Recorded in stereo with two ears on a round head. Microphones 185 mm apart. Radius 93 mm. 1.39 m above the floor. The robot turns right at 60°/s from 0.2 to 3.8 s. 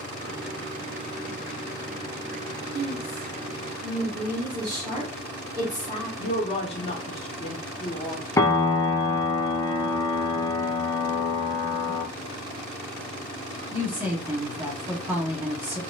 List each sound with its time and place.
2.7 s a woman speaking: 85° right, 1.9 m; by 6.1 s 20° right, 1.9 m
6.2 s a woman speaking: 30° left (ahead or behind), 1.1 m
8.4 s a piano: 15° left (ahead or behind), 0.7 m
13.7 s a woman speaking: 10° right (ahead or behind), 1.3 m